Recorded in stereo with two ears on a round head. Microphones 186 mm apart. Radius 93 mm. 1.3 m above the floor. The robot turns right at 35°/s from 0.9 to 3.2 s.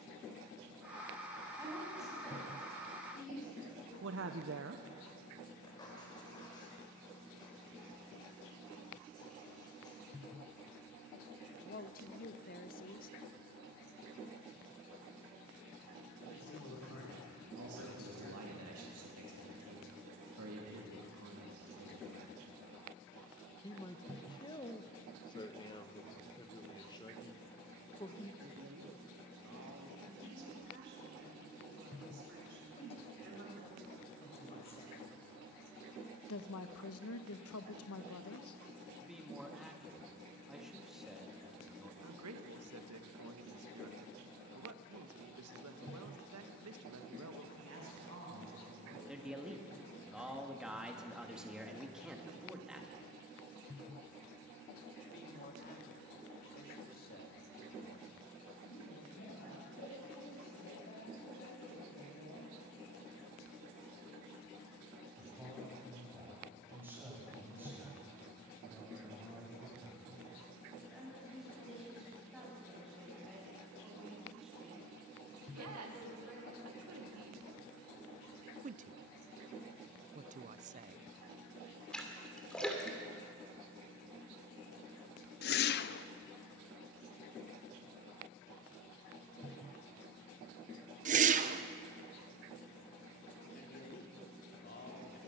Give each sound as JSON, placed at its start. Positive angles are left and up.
{"t": 1.6, "sound": "a woman speaking", "side_deg": -20, "distance_m": 7.0}
{"t": 4.0, "sound": "a woman speaking", "side_deg": -65, "distance_m": 0.8}
{"t": 5.6, "sound": "writing", "side_deg": 20, "distance_m": 4.5}
{"t": 11.6, "sound": "a woman speaking", "side_deg": 40, "distance_m": 0.9}
{"t": 16.2, "sound": "a man speaking", "side_deg": 80, "distance_m": 3.5}
{"t": 17.6, "sound": "a man speaking", "side_deg": -80, "distance_m": 3.0}
{"t": 23.6, "sound": "a man speaking", "side_deg": 20, "distance_m": 1.1}
{"t": 28.4, "sound": "a man speaking", "side_deg": -80, "distance_m": 2.0}
{"t": 30.0, "sound": "a woman speaking", "side_deg": -55, "distance_m": 5.5}
{"t": 32.8, "sound": "a woman speaking", "side_deg": 30, "distance_m": 5.0}
{"t": 36.3, "sound": "a woman speaking", "side_deg": 80, "distance_m": 1.0}
{"t": 39.0, "sound": "a man speaking", "side_deg": -5, "distance_m": 2.0}
{"t": 42.0, "sound": "a man speaking", "side_deg": -85, "distance_m": 1.5}
{"t": 47.6, "sound": "a man speaking", "side_deg": -80, "distance_m": 7.5}
{"t": 49.1, "sound": "a man speaking", "side_deg": -5, "distance_m": 2.0}
{"t": 55.0, "sound": "a man speaking", "side_deg": 45, "distance_m": 2.5}
{"t": 58.6, "sound": "a woman speaking", "side_deg": 60, "distance_m": 7.0}
{"t": 65.2, "sound": "a man speaking", "side_deg": -10, "distance_m": 8.5}
{"t": 70.8, "sound": "a woman speaking", "side_deg": 0, "distance_m": 9.5}
{"t": 75.5, "sound": "a woman speaking", "side_deg": -80, "distance_m": 3.0}
{"t": 78.6, "sound": "a woman speaking", "side_deg": -35, "distance_m": 0.5}
{"t": 81.9, "sound": "a splash", "side_deg": 5, "distance_m": 2.5}
{"t": 85.4, "sound": "a whoosh", "side_deg": 50, "distance_m": 0.6}
{"t": 91.0, "sound": "a whoosh", "side_deg": -40, "distance_m": 0.8}
{"t": 93.5, "sound": "a man speaking", "side_deg": 50, "distance_m": 3.0}